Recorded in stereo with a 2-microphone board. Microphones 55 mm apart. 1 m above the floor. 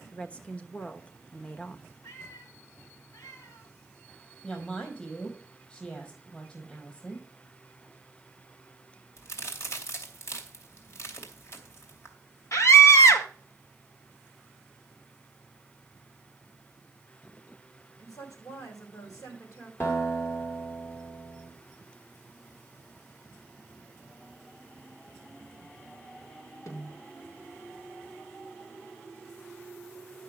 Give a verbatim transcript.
the Redskins whirled and made off. "Now mind you," she asked, watching Allison. Such wise of those simpletons.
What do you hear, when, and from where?
0.1 s a woman speaking: 25° left (ahead or behind), 1.1 m
2.0 s a cat meowing: 65° left (ahead or behind), 2.0 m
4.4 s a woman speaking: 20° left (ahead or behind), 5 m
9.2 s a crack: 60° left (ahead or behind), 2.5 m
12.5 s a scream: 65° left (ahead or behind), 1.9 m
18.0 s a woman speaking: 85° left, 5 m
19.8 s a guitar: 50° left (ahead or behind), 2.5 m
26.7 s a snare drum: 85° left, 5 m